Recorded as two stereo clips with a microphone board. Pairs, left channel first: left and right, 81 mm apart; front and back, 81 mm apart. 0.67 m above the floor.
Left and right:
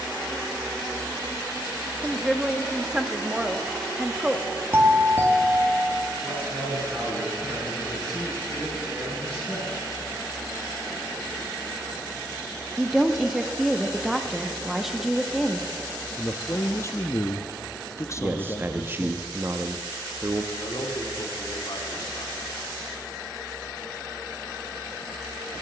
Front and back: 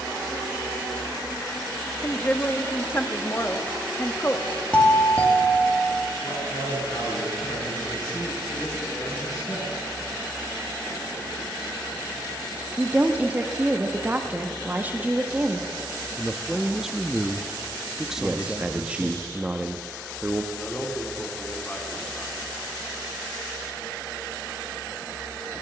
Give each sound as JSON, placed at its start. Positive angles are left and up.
{"t": 2.0, "sound": "a woman speaking", "azimuth_deg": -25, "distance_m": 0.8}
{"t": 4.7, "sound": "a doorbell", "azimuth_deg": -60, "distance_m": 1.7}
{"t": 6.2, "sound": "a man speaking", "azimuth_deg": -30, "distance_m": 6.0}
{"t": 12.8, "sound": "a woman speaking", "azimuth_deg": -170, "distance_m": 0.8}
{"t": 16.2, "sound": "a man speaking", "azimuth_deg": 100, "distance_m": 0.6}
{"t": 18.2, "sound": "a man speaking", "azimuth_deg": -120, "distance_m": 0.5}
{"t": 20.5, "sound": "a man speaking", "azimuth_deg": 75, "distance_m": 1.7}